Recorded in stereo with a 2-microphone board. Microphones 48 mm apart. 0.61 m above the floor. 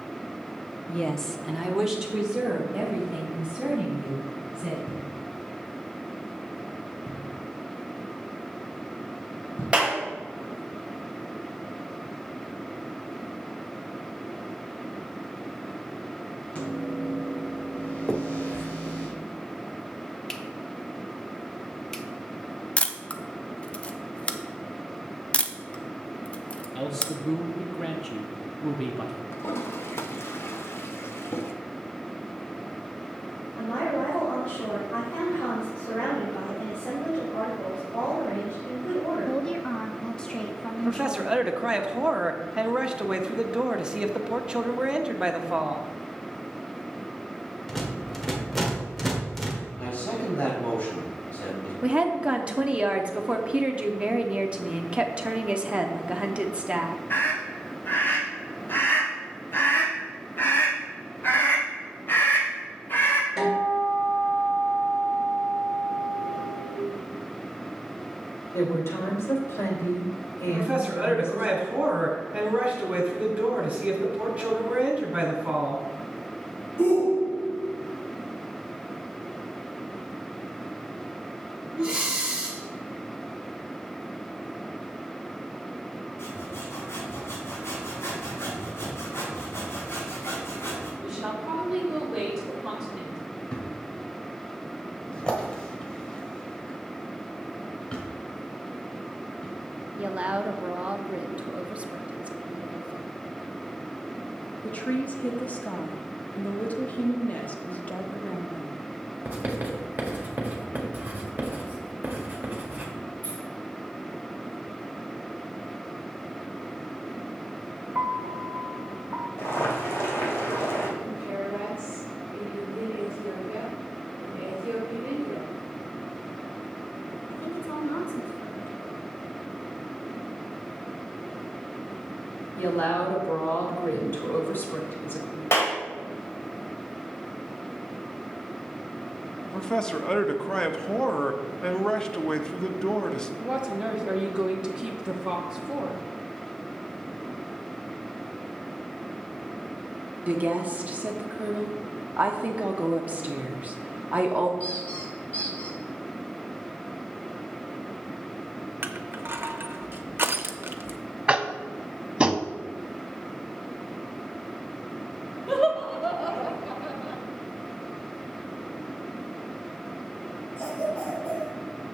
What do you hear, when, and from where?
0.9 s a woman speaking: 25° left (ahead or behind), 0.6 m; by 4.8 s 20° right (ahead or behind), 5 m
4.9 s a thud: 50° left (ahead or behind), 3 m
9.7 s a clap: 25° right (ahead or behind), 2.5 m
16.6 s a microwave: 30° left (ahead or behind), 3.5 m
18.1 s a finger snap: 10° left (ahead or behind), 0.9 m
22.8 s a camera shutter: 25° left (ahead or behind), 0.5 m
26.8 s a man speaking: 5° left (ahead or behind), 0.7 m
29.3 s a toilet flushing: 65° left (ahead or behind), 0.7 m
33.6 s a woman speaking: 35° left (ahead or behind), 3 m
39.3 s a woman speaking: 15° left (ahead or behind), 0.8 m
40.8 s a man speaking: 20° right (ahead or behind), 0.8 m
47.7 s a rattle: 5° left (ahead or behind), 1.4 m
49.8 s a man speaking: 35° left (ahead or behind), 3.5 m
51.8 s a woman speaking: 25° right (ahead or behind), 0.9 m
57.1 s a scream: 45° left (ahead or behind), 3 m
63.4 s a guitar: 10° right (ahead or behind), 3.5 m
68.5 s a woman speaking: 70° left (ahead or behind), 2.5 m
70.5 s a man speaking: 30° right (ahead or behind), 4 m
76.8 s a shout: 55° left (ahead or behind), 2.5 m
81.8 s breathing: 20° right (ahead or behind), 3 m
86.2 s sawing: 70° left (ahead or behind), 3 m
91.0 s a woman speaking: 10° right (ahead or behind), 3 m
93.5 s a thud: 20° left (ahead or behind), 1.5 m
100.0 s a woman speaking: 30° right (ahead or behind), 0.7 m
104.6 s a woman speaking: 35° left (ahead or behind), 0.9 m
109.2 s writing: 40° right (ahead or behind), 1.6 m
113.2 s keys jangling: 40° left (ahead or behind), 2.5 m
118.0 s a piano: 40° right (ahead or behind), 0.8 m
119.4 s boiling: 65° left (ahead or behind), 2.5 m
121.0 s a woman speaking: 35° right (ahead or behind), 2 m
127.3 s a woman speaking: 55° left (ahead or behind), 2 m
132.6 s a woman speaking: 50° left (ahead or behind), 1.7 m
135.5 s a clap: 65° left (ahead or behind), 2 m
139.4 s a man speaking: 15° left (ahead or behind), 0.7 m
143.4 s a woman speaking: 20° right (ahead or behind), 1.2 m
150.3 s a woman speaking: 35° right (ahead or behind), 1.0 m
154.6 s a squeak: 35° left (ahead or behind), 1.4 m
158.8 s crushing: 55° right (ahead or behind), 0.5 m
161.3 s tapping: 25° right (ahead or behind), 0.6 m
165.5 s laughter: 5° left (ahead or behind), 1.1 m
170.6 s a cough: 35° left (ahead or behind), 2 m